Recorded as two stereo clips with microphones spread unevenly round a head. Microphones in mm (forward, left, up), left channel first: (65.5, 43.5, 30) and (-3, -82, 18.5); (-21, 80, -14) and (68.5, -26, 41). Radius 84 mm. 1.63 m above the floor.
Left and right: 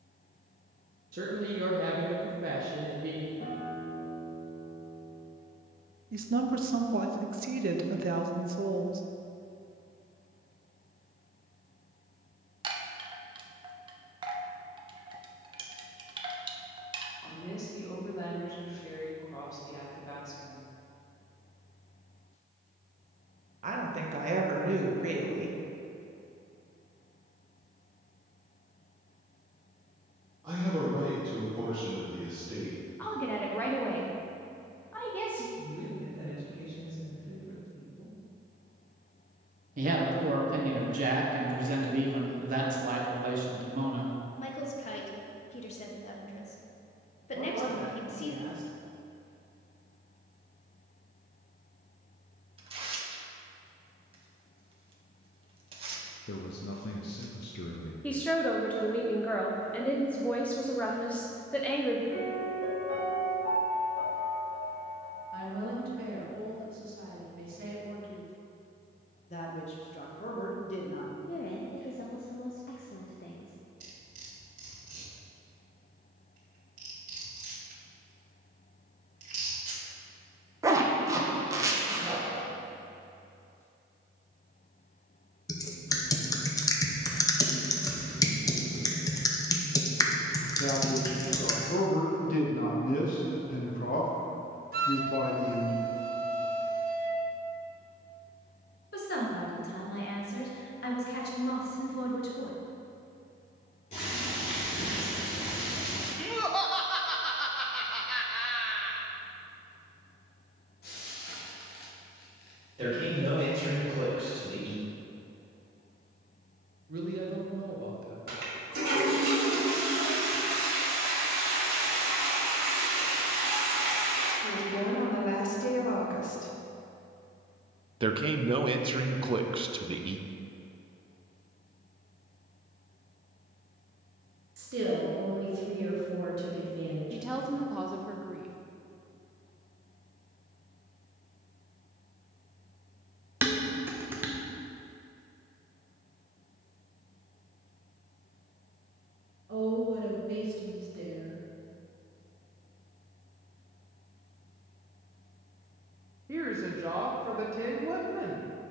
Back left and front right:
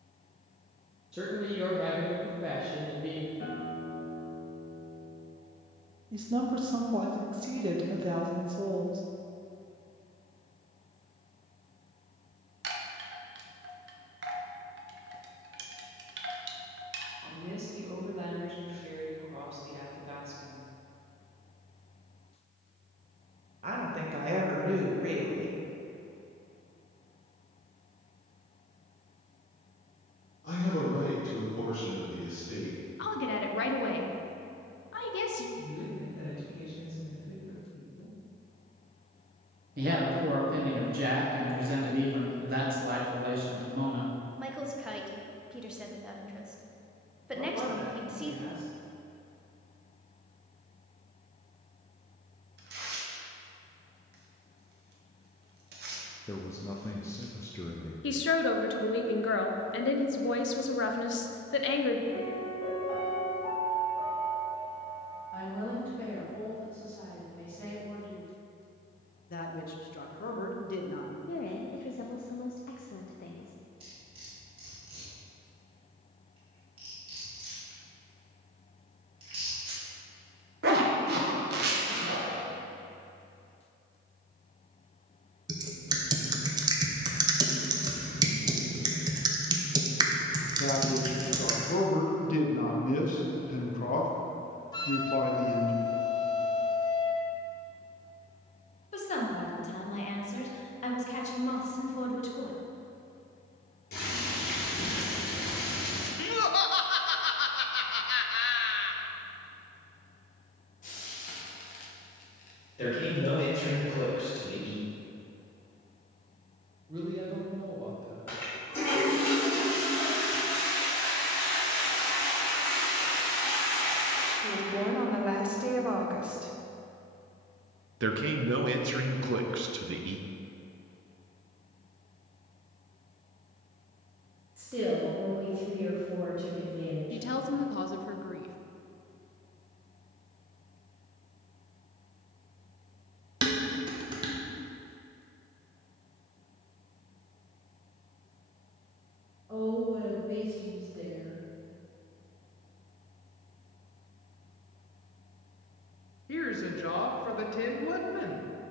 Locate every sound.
1.1 s a woman speaking: 115° right, 0.8 m
3.4 s a guitar: 105° left, 1.2 m
6.1 s a woman speaking: 100° right, 0.7 m
12.6 s a chime: 60° right, 0.8 m
17.2 s a woman speaking: 5° right, 2 m
23.6 s a woman speaking: 85° right, 1.1 m
30.4 s a man speaking: 160° left, 1.8 m
33.0 s a woman speaking: 140° left, 0.8 m
35.6 s a woman speaking: 130° left, 2.0 m
39.8 s a man speaking: 90° right, 1.3 m
44.4 s a woman speaking: 25° left, 1.0 m
47.3 s a man speaking: 85° right, 1.1 m
52.6 s tearing paper: 65° right, 1.1 m
56.3 s a man speaking: 60° left, 0.6 m
58.0 s a woman speaking: 140° left, 0.6 m
62.1 s a piano: 70° left, 1.8 m
65.3 s a woman speaking: 150° right, 1.5 m
69.3 s a man speaking: 115° left, 0.9 m
71.3 s a woman speaking: 100° left, 0.6 m
73.8 s cutlery clinking: 90° right, 1.9 m
80.6 s a zipper: 50° right, 1.2 m
85.5 s typing on a keyboard: straight ahead, 0.7 m
90.6 s a man speaking: 105° left, 0.9 m
94.7 s a flute: 155° right, 0.5 m
98.9 s a woman speaking: 85° left, 1.2 m
103.9 s boiling: 115° left, 2.5 m
106.2 s laughter: 145° left, 0.6 m
110.8 s frying: 95° left, 1.4 m
112.8 s a man speaking: 175° right, 2.5 m
116.9 s a man speaking: 105° right, 1.2 m
118.3 s a toilet flushing: 135° right, 2 m
124.4 s a woman speaking: 30° left, 1.2 m
128.0 s a man speaking: 65° right, 0.6 m
134.6 s a woman speaking: 120° right, 1.0 m
137.1 s a woman speaking: 150° left, 0.5 m
143.4 s dishes clattering: 40° right, 0.9 m
149.5 s a woman speaking: 125° right, 1.4 m
156.3 s a woman speaking: 165° left, 0.7 m